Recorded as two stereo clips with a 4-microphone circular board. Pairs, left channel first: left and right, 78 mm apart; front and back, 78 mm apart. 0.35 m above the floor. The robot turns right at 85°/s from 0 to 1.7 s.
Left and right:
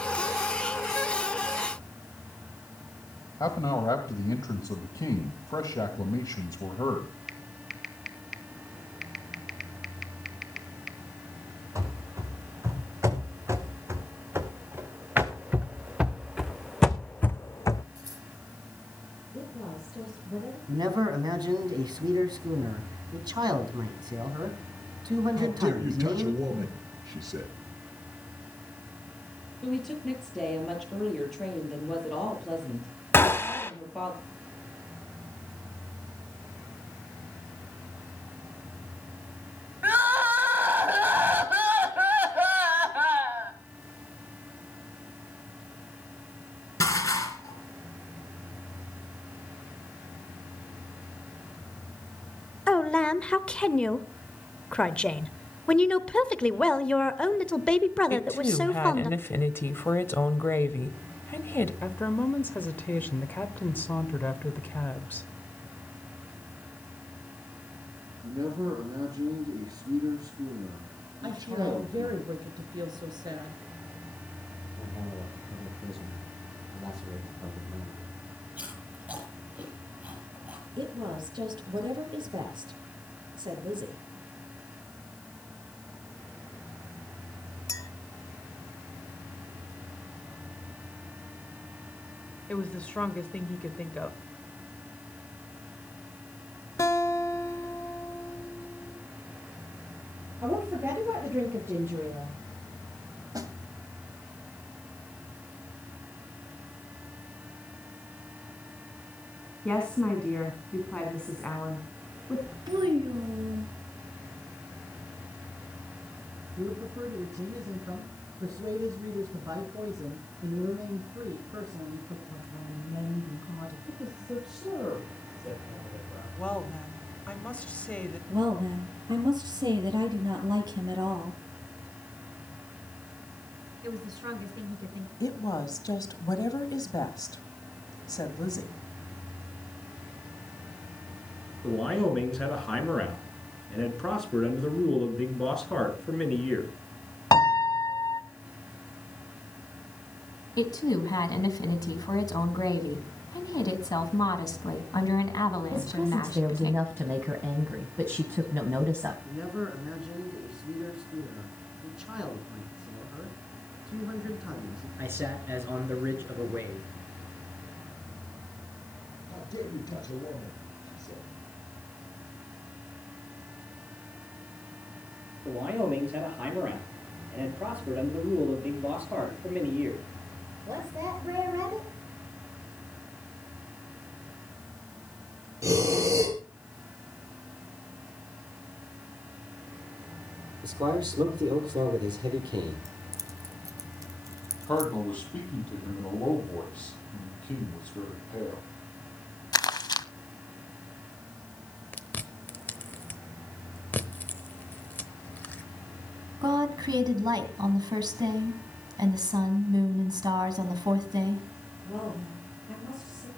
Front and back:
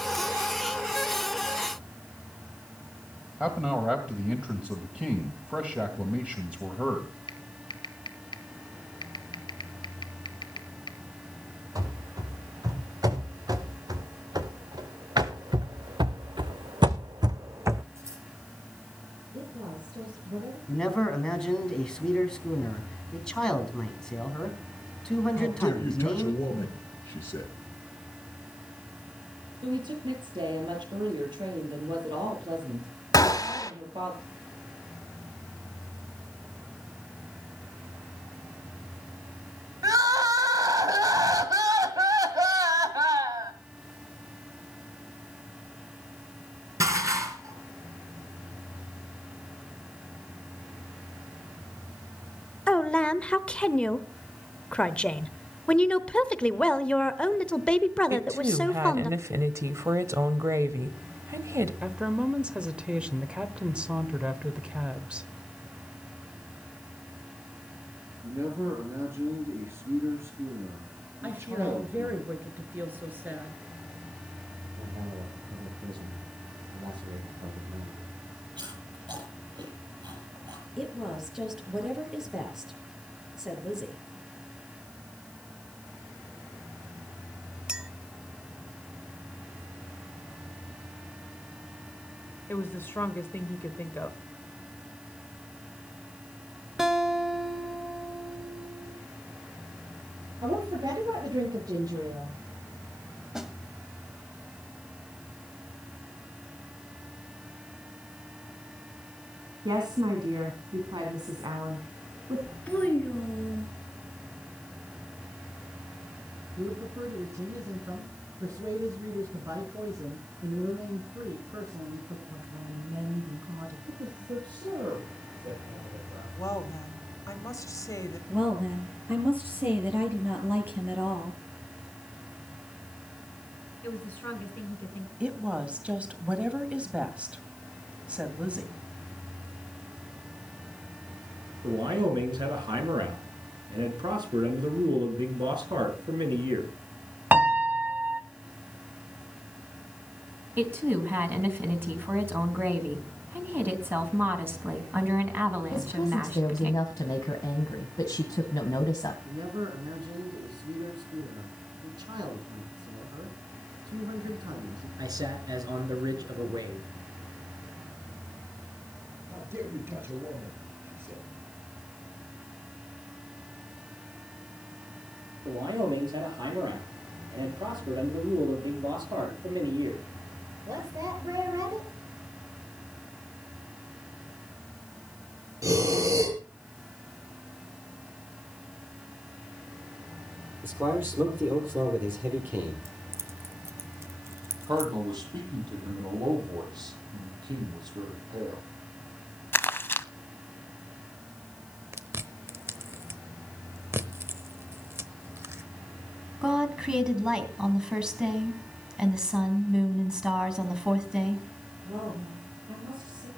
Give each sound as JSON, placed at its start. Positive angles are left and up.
{"t": 3.4, "sound": "a man speaking", "azimuth_deg": 105, "distance_m": 2.5}
{"t": 7.3, "sound": "typing on a keyboard", "azimuth_deg": -5, "distance_m": 1.2}
{"t": 11.8, "sound": "running footsteps", "azimuth_deg": -140, "distance_m": 4.5}
{"t": 17.9, "sound": "scissors", "azimuth_deg": -125, "distance_m": 6.5}
{"t": 19.3, "sound": "a woman speaking", "azimuth_deg": -175, "distance_m": 7.0}
{"t": 20.7, "sound": "a man speaking", "azimuth_deg": -80, "distance_m": 3.0}
{"t": 25.4, "sound": "a man speaking", "azimuth_deg": -60, "distance_m": 4.5}
{"t": 29.6, "sound": "a woman speaking", "azimuth_deg": 175, "distance_m": 8.5}
{"t": 33.1, "sound": "a gunshot", "azimuth_deg": 30, "distance_m": 1.6}
{"t": 39.8, "sound": "crying", "azimuth_deg": -150, "distance_m": 2.0}
{"t": 46.8, "sound": "dishes clattering", "azimuth_deg": 135, "distance_m": 3.0}
{"t": 52.7, "sound": "a woman speaking", "azimuth_deg": 40, "distance_m": 0.9}
{"t": 58.1, "sound": "a woman speaking", "azimuth_deg": 140, "distance_m": 1.3}
{"t": 61.8, "sound": "a woman speaking", "azimuth_deg": 120, "distance_m": 1.3}
{"t": 68.2, "sound": "a man speaking", "azimuth_deg": -125, "distance_m": 7.5}
{"t": 71.2, "sound": "a woman speaking", "azimuth_deg": -115, "distance_m": 5.0}
{"t": 74.8, "sound": "a man speaking", "azimuth_deg": 180, "distance_m": 7.5}
{"t": 78.6, "sound": "chewing", "azimuth_deg": -160, "distance_m": 8.5}
{"t": 80.8, "sound": "a woman speaking", "azimuth_deg": -95, "distance_m": 6.5}
{"t": 87.7, "sound": "a clink", "azimuth_deg": 105, "distance_m": 1.2}
{"t": 92.5, "sound": "a woman speaking", "azimuth_deg": 30, "distance_m": 1.6}
{"t": 96.8, "sound": "a guitar", "azimuth_deg": 100, "distance_m": 1.3}
{"t": 100.4, "sound": "a woman speaking", "azimuth_deg": -150, "distance_m": 6.5}
{"t": 103.3, "sound": "a snare drum", "azimuth_deg": -100, "distance_m": 2.0}
{"t": 109.7, "sound": "a woman speaking", "azimuth_deg": 165, "distance_m": 3.0}
{"t": 112.7, "sound": "a child speaking", "azimuth_deg": -70, "distance_m": 4.0}
{"t": 116.6, "sound": "a man speaking", "azimuth_deg": -135, "distance_m": 4.5}
{"t": 122.3, "sound": "a woman speaking", "azimuth_deg": 135, "distance_m": 4.5}
{"t": 123.9, "sound": "a man speaking", "azimuth_deg": -175, "distance_m": 9.0}
{"t": 126.3, "sound": "a woman speaking", "azimuth_deg": 20, "distance_m": 2.0}
{"t": 128.3, "sound": "a woman speaking", "azimuth_deg": -115, "distance_m": 8.0}
{"t": 133.8, "sound": "a woman speaking", "azimuth_deg": -65, "distance_m": 4.5}
{"t": 135.2, "sound": "a woman speaking", "azimuth_deg": 110, "distance_m": 2.5}
{"t": 141.6, "sound": "a man speaking", "azimuth_deg": 170, "distance_m": 5.5}
{"t": 147.3, "sound": "a piano", "azimuth_deg": 115, "distance_m": 1.3}
{"t": 150.6, "sound": "a woman speaking", "azimuth_deg": 120, "distance_m": 3.0}
{"t": 155.7, "sound": "a woman speaking", "azimuth_deg": -35, "distance_m": 2.0}
{"t": 159.2, "sound": "a man speaking", "azimuth_deg": -170, "distance_m": 5.0}
{"t": 165.0, "sound": "a man speaking", "azimuth_deg": -150, "distance_m": 4.5}
{"t": 169.3, "sound": "a man speaking", "azimuth_deg": 120, "distance_m": 10.0}
{"t": 175.4, "sound": "a man speaking", "azimuth_deg": -160, "distance_m": 8.0}
{"t": 180.7, "sound": "a woman speaking", "azimuth_deg": -140, "distance_m": 7.5}
{"t": 185.6, "sound": "breathing", "azimuth_deg": -135, "distance_m": 5.0}
{"t": 190.6, "sound": "a man speaking", "azimuth_deg": -115, "distance_m": 8.5}
{"t": 192.8, "sound": "keys jangling", "azimuth_deg": -130, "distance_m": 1.7}
{"t": 194.7, "sound": "a man speaking", "azimuth_deg": 160, "distance_m": 9.5}
{"t": 199.5, "sound": "crumpling", "azimuth_deg": 60, "distance_m": 0.6}
{"t": 201.9, "sound": "chewing", "azimuth_deg": 145, "distance_m": 1.0}
{"t": 206.4, "sound": "a woman speaking", "azimuth_deg": -100, "distance_m": 3.0}
{"t": 211.8, "sound": "a woman speaking", "azimuth_deg": -175, "distance_m": 8.0}